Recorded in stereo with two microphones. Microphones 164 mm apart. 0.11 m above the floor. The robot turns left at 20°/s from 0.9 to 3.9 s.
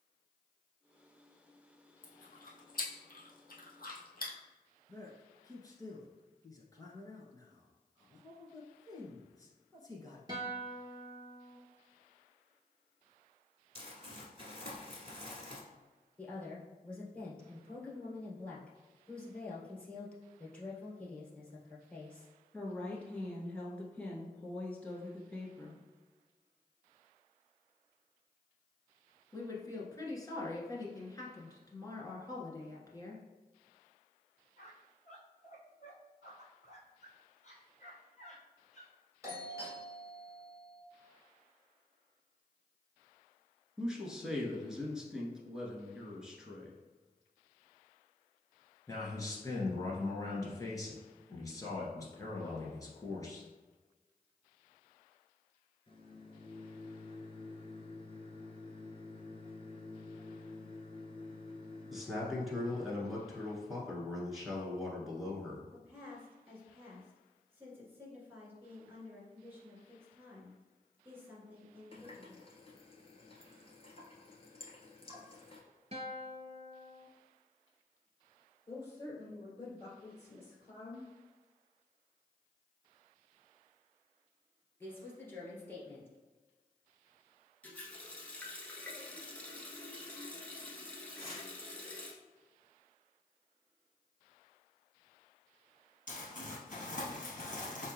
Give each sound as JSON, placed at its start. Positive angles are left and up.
{"t": 2.0, "sound": "chewing", "side_deg": 60, "distance_m": 1.2}
{"t": 4.9, "sound": "a man speaking", "side_deg": 25, "distance_m": 1.4}
{"t": 10.3, "sound": "a guitar", "side_deg": -25, "distance_m": 1.0}
{"t": 13.8, "sound": "crumpling", "side_deg": -35, "distance_m": 1.4}
{"t": 16.2, "sound": "a woman speaking", "side_deg": 5, "distance_m": 1.9}
{"t": 22.5, "sound": "a woman speaking", "side_deg": 10, "distance_m": 1.3}
{"t": 29.3, "sound": "a woman speaking", "side_deg": 25, "distance_m": 1.2}
{"t": 34.6, "sound": "a squeak", "side_deg": 50, "distance_m": 1.3}
{"t": 39.2, "sound": "a doorbell", "side_deg": -20, "distance_m": 1.6}
{"t": 43.8, "sound": "a man speaking", "side_deg": -5, "distance_m": 1.1}
{"t": 48.9, "sound": "a man speaking", "side_deg": 20, "distance_m": 1.6}
{"t": 55.9, "sound": "a microwave", "side_deg": 35, "distance_m": 1.1}
{"t": 61.9, "sound": "a man speaking", "side_deg": 0, "distance_m": 1.1}
{"t": 65.7, "sound": "a woman speaking", "side_deg": -15, "distance_m": 1.8}
{"t": 71.9, "sound": "a running tap", "side_deg": 40, "distance_m": 1.1}
{"t": 75.9, "sound": "a guitar", "side_deg": -45, "distance_m": 0.5}
{"t": 78.7, "sound": "a woman speaking", "side_deg": 25, "distance_m": 2.0}
{"t": 84.8, "sound": "a woman speaking", "side_deg": 15, "distance_m": 2.0}
{"t": 87.6, "sound": "a running tap", "side_deg": 10, "distance_m": 1.2}
{"t": 91.1, "sound": "tearing paper", "side_deg": 30, "distance_m": 1.9}
{"t": 96.1, "sound": "crumpling", "side_deg": 60, "distance_m": 2.0}